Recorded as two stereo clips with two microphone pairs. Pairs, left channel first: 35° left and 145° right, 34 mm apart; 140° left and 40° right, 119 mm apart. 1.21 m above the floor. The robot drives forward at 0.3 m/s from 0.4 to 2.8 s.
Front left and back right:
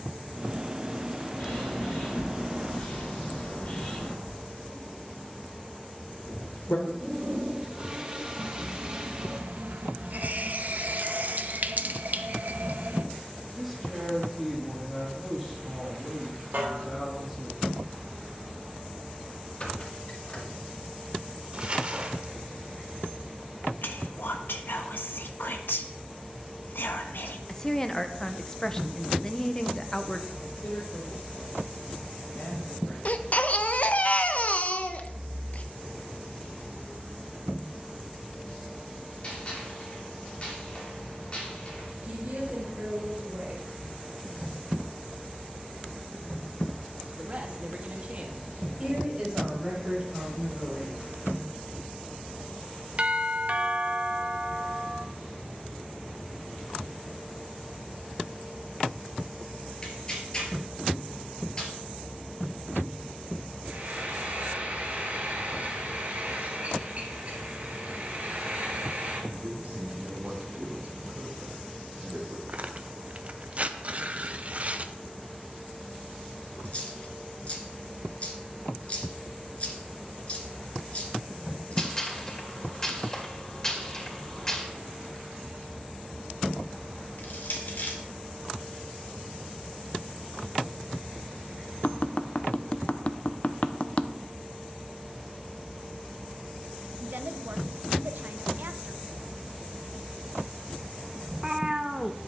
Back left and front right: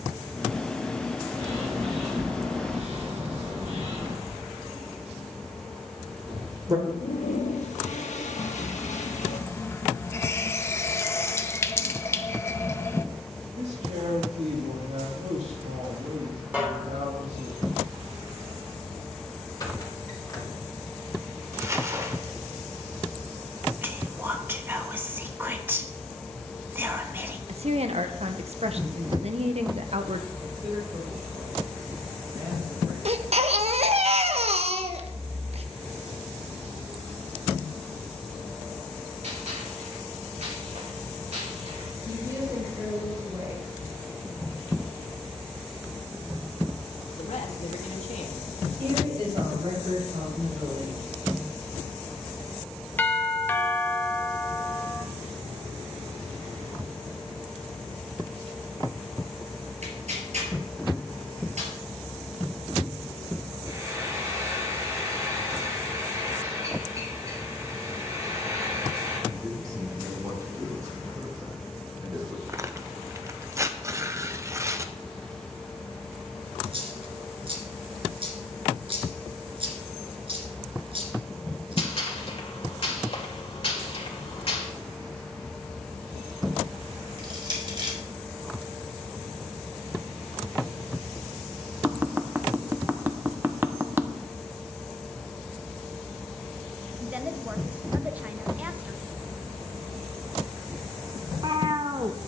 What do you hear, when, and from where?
1.4 s a bird: 15° right, 6 m; by 4.2 s 20° right, 5.5 m
4.2 s writing: 20° left, 2 m
6.9 s a toilet flushing: 150° left, 1.1 m
8.4 s a running tap: 155° right, 0.6 m
13.6 s a man speaking: 55° right, 2.5 m
16.5 s a snare drum: 115° right, 3.5 m
19.6 s a squeak: 85° left, 2.0 m
21.5 s crumpling: 100° right, 1.2 m
23.8 s whispering: 35° left, 1.2 m
27.5 s a woman speaking: 30° right, 0.8 m
30.4 s a man speaking: 20° left, 1.2 m
33.0 s a baby crying: 10° right, 0.7 m
39.2 s a gunshot: 20° right, 3.5 m
42.0 s a woman speaking: 100° right, 4 m
47.2 s a man speaking: 165° left, 1.6 m
48.8 s a woman speaking: 75° right, 5.5 m
53.0 s a doorbell: 155° right, 0.8 m
59.8 s tearing paper: 30° right, 3.5 m
63.6 s frying: 100° right, 3.5 m
69.3 s a man speaking: 100° right, 3.5 m
72.5 s tearing paper: 100° right, 0.6 m
76.7 s a dropped coin: 10° right, 2 m
81.8 s a gunshot: 105° left, 2.5 m
87.2 s crushing: 10° left, 2.5 m
91.8 s tapping: 30° left, 0.5 m
97.0 s a woman speaking: 115° right, 0.7 m
101.3 s a cat meowing: 75° right, 0.6 m